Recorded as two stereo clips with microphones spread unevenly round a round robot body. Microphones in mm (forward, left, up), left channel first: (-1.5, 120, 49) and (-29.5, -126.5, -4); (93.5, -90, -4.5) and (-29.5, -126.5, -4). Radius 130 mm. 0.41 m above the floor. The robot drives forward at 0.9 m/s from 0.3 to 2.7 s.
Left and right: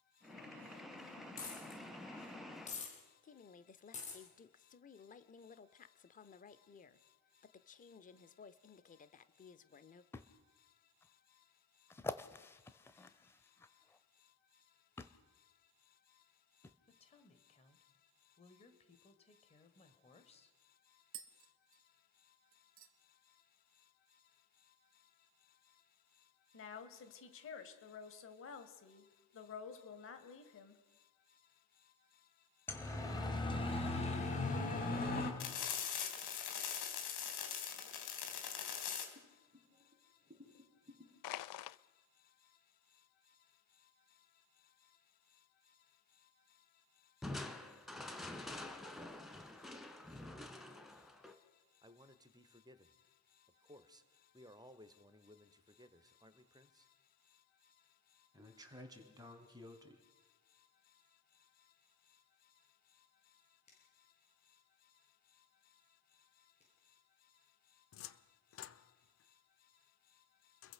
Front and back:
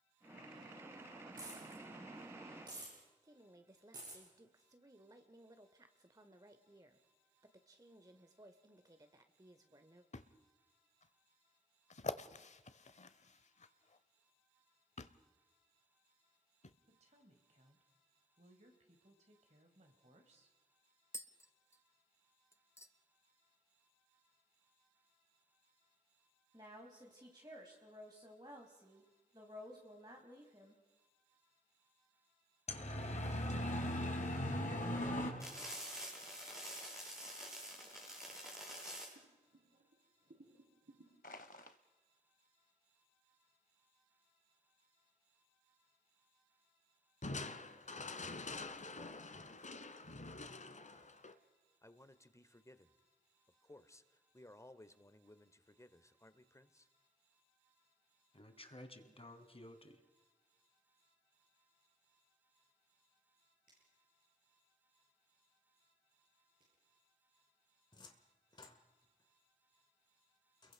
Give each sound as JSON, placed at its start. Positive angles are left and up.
{"t": 1.4, "sound": "a dropped coin", "azimuth_deg": 140, "distance_m": 7.0}
{"t": 3.2, "sound": "a woman speaking", "azimuth_deg": 140, "distance_m": 1.1}
{"t": 10.1, "sound": "a thud", "azimuth_deg": 0, "distance_m": 0.9}
{"t": 16.9, "sound": "a woman speaking", "azimuth_deg": 155, "distance_m": 2.5}
{"t": 21.1, "sound": "tapping", "azimuth_deg": -55, "distance_m": 1.6}
{"t": 26.5, "sound": "a woman speaking", "azimuth_deg": 125, "distance_m": 2.5}
{"t": 32.7, "sound": "a siren", "azimuth_deg": -5, "distance_m": 3.0}
{"t": 35.4, "sound": "frying", "azimuth_deg": 95, "distance_m": 3.5}
{"t": 39.1, "sound": "boiling", "azimuth_deg": -160, "distance_m": 5.0}
{"t": 41.2, "sound": "crushing", "azimuth_deg": 70, "distance_m": 0.6}
{"t": 47.2, "sound": "crushing", "azimuth_deg": -5, "distance_m": 1.4}
{"t": 51.8, "sound": "a man speaking", "azimuth_deg": -40, "distance_m": 1.4}
{"t": 58.3, "sound": "a man speaking", "azimuth_deg": -25, "distance_m": 3.0}
{"t": 63.7, "sound": "a finger snap", "azimuth_deg": 150, "distance_m": 9.5}
{"t": 67.9, "sound": "a cupboard door", "azimuth_deg": 60, "distance_m": 0.9}